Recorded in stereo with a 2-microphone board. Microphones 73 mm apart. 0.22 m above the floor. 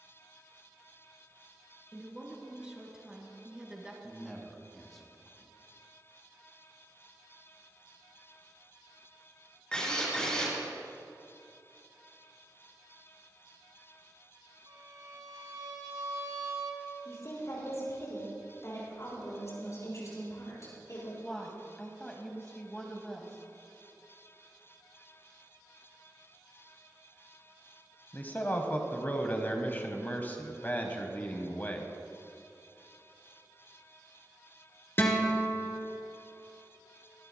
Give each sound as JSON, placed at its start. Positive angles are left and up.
{"t": 1.9, "sound": "a woman speaking", "side_deg": -10, "distance_m": 2.5}
{"t": 4.0, "sound": "a man speaking", "side_deg": 5, "distance_m": 1.9}
{"t": 9.7, "sound": "a drill", "side_deg": 10, "distance_m": 3.5}
{"t": 14.7, "sound": "a violin", "side_deg": -55, "distance_m": 2.0}
{"t": 17.1, "sound": "a woman speaking", "side_deg": 45, "distance_m": 5.5}
{"t": 21.2, "sound": "a woman speaking", "side_deg": 10, "distance_m": 1.3}
{"t": 28.1, "sound": "a man speaking", "side_deg": 25, "distance_m": 1.0}
{"t": 35.0, "sound": "a guitar", "side_deg": 25, "distance_m": 1.7}